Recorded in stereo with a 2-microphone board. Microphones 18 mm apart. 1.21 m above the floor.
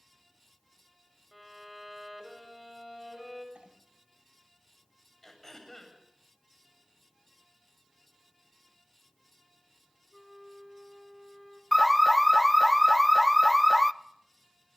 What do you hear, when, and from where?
1.3 s a violin: centre (ahead or behind), 7.5 m
3.5 s a clink: 55° right (ahead or behind), 4 m
5.2 s throat clearing: 20° left (ahead or behind), 7.5 m
10.1 s a flute: 5° left (ahead or behind), 3 m
11.7 s an alarm: 5° right (ahead or behind), 0.8 m